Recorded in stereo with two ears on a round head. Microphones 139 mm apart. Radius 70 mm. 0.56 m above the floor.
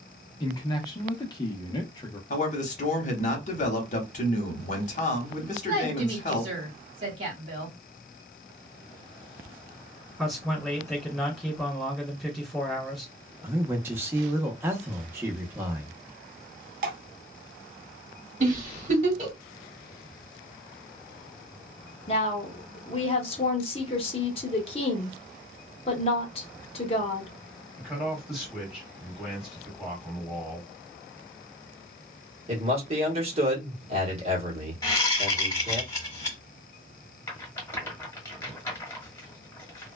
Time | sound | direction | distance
0.4 | a man speaking | 25° left (ahead or behind) | 0.6 m
2.3 | a man speaking | 50° left (ahead or behind) | 1.0 m
5.7 | a woman speaking | 40° right (ahead or behind) | 1.5 m
10.2 | a man speaking | centre (ahead or behind) | 1.6 m
13.4 | a man speaking | 15° right (ahead or behind) | 0.7 m
16.8 | dripping | 60° right (ahead or behind) | 0.6 m
18.4 | a giggle | 45° right (ahead or behind) | 1.6 m
22.1 | a woman speaking | 35° left (ahead or behind) | 0.8 m
27.8 | a man speaking | 5° right (ahead or behind) | 1.6 m
32.5 | a man speaking | 40° right (ahead or behind) | 1.1 m
34.8 | a whoosh | 20° left (ahead or behind) | 0.8 m
37.3 | a rattle | 15° left (ahead or behind) | 0.8 m